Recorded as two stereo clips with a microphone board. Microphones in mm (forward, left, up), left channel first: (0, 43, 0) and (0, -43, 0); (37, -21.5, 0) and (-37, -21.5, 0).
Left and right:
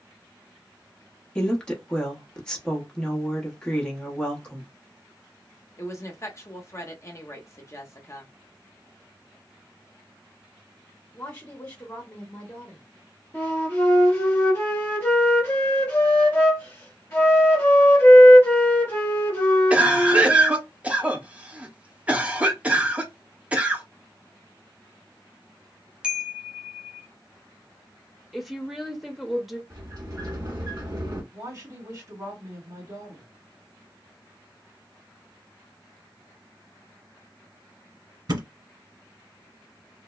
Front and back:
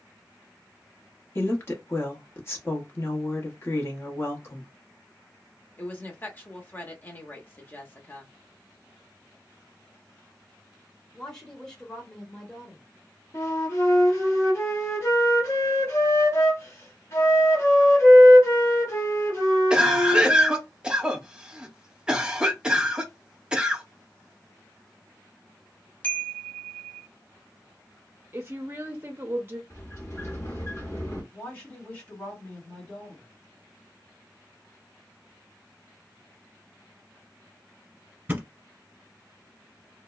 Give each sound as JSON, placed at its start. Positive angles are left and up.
{"t": 1.4, "sound": "a woman speaking", "azimuth_deg": 20, "distance_m": 0.8}
{"t": 5.8, "sound": "a woman speaking", "azimuth_deg": 55, "distance_m": 0.7}
{"t": 11.1, "sound": "a woman speaking", "azimuth_deg": 70, "distance_m": 1.0}
{"t": 13.3, "sound": "a flute", "azimuth_deg": 35, "distance_m": 1.0}
{"t": 19.7, "sound": "a cough", "azimuth_deg": -125, "distance_m": 0.5}
{"t": 26.0, "sound": "a chime", "azimuth_deg": -30, "distance_m": 0.6}
{"t": 28.3, "sound": "a woman speaking", "azimuth_deg": -175, "distance_m": 0.5}
{"t": 29.7, "sound": "a sliding door", "azimuth_deg": -50, "distance_m": 1.1}
{"t": 31.3, "sound": "a woman speaking", "azimuth_deg": -60, "distance_m": 1.5}
{"t": 38.3, "sound": "a thud", "azimuth_deg": -115, "distance_m": 1.1}